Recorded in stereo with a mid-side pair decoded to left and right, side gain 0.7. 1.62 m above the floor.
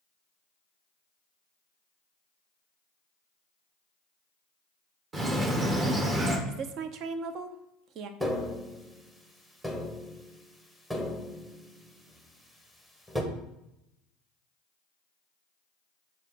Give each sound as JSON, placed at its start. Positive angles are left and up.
{"t": 5.1, "sound": "a bird", "azimuth_deg": -30, "distance_m": 1.2}
{"t": 6.5, "sound": "a woman speaking", "azimuth_deg": -50, "distance_m": 0.7}
{"t": 8.2, "sound": "tapping", "azimuth_deg": -10, "distance_m": 1.0}